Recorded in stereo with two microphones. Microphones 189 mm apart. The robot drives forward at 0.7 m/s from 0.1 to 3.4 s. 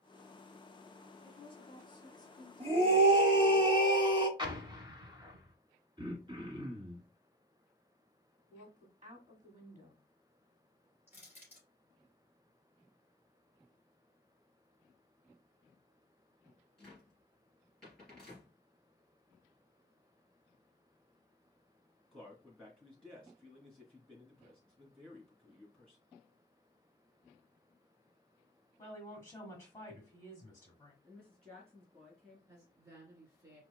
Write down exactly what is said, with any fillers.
Out of the window. Clark went back to his desk, feeling as if he'd been in the presence of a very peculiar person. Well, he won't show much fight if he is Mister Frank. And Missus Jackson's boy came as Vanity Fair.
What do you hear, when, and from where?
1.2 s a woman speaking: 30° left (ahead or behind), 1.2 m; by 3.6 s 15° left (ahead or behind), 2 m
2.6 s a scream: 30° right (ahead or behind), 1.4 m; by 4.3 s 25° right (ahead or behind), 1.5 m
4.4 s an explosion: 25° right (ahead or behind), 1.0 m
6.0 s throat clearing: 25° right (ahead or behind), 1.7 m
8.5 s a woman speaking: 40° right (ahead or behind), 1.6 m
11.1 s crushing: 10° right (ahead or behind), 3 m
16.8 s a cupboard door: 5° left (ahead or behind), 3.5 m
22.1 s a man speaking: 5° left (ahead or behind), 2.5 m
28.8 s a woman speaking: 15° left (ahead or behind), 1.3 m
31.0 s a woman speaking: 5° left (ahead or behind), 2 m
32.5 s a woman speaking: 15° right (ahead or behind), 1.8 m